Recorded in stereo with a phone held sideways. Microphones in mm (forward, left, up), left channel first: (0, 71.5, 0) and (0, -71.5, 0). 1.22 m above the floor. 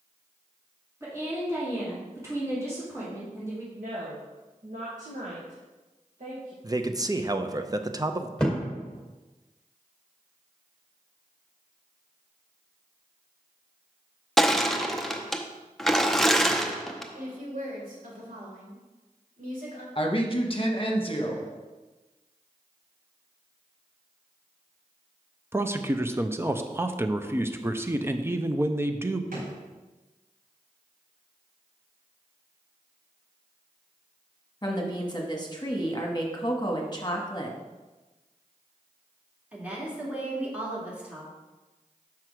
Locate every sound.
1.0 s a woman speaking: 20° right (ahead or behind), 3 m
3.7 s a woman speaking: 60° right (ahead or behind), 1.6 m
6.6 s a man speaking: 25° right (ahead or behind), 0.6 m
8.4 s a thud: 5° left (ahead or behind), 2.5 m
14.4 s crushing: 5° left (ahead or behind), 0.6 m
17.1 s a woman speaking: 75° right (ahead or behind), 3 m
19.9 s a woman speaking: 40° left (ahead or behind), 1.2 m
25.5 s a man speaking: 15° right (ahead or behind), 0.5 m
29.3 s a drawer: 85° right, 4 m
34.6 s a woman speaking: 30° left (ahead or behind), 1.4 m
39.5 s a woman speaking: 10° right (ahead or behind), 2.5 m